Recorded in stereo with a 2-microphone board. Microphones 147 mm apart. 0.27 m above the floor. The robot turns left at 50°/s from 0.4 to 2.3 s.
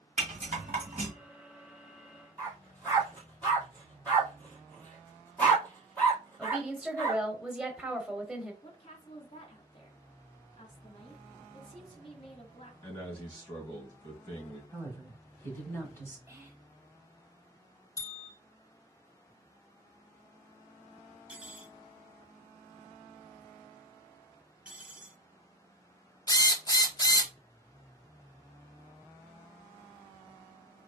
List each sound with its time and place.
0.2 s a rattle: 55° right (ahead or behind), 1.8 m; by 1.1 s 50° right (ahead or behind), 1.8 m
2.4 s a dog barking: 10° left (ahead or behind), 2 m
6.4 s a woman speaking: 5° right (ahead or behind), 0.9 m
8.6 s a woman speaking: 40° left (ahead or behind), 1.4 m
12.8 s a man speaking: 25° left (ahead or behind), 2.5 m
14.7 s a woman speaking: 15° left (ahead or behind), 1.9 m
16.3 s whispering: 20° right (ahead or behind), 1.1 m
18.0 s a bell: 25° left (ahead or behind), 3 m
21.3 s cutlery clinking: 5° right (ahead or behind), 0.9 m
26.3 s a drill: 25° left (ahead or behind), 0.5 m